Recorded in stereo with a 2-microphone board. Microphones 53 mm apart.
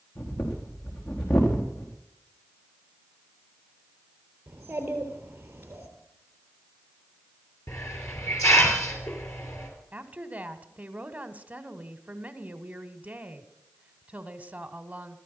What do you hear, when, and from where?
0.1 s breathing: 75° left (ahead or behind), 4.5 m
4.5 s a child speaking: 35° right (ahead or behind), 3.5 m
7.7 s a hiss: 70° left (ahead or behind), 3.5 m
9.9 s a woman speaking: 30° right (ahead or behind), 1.1 m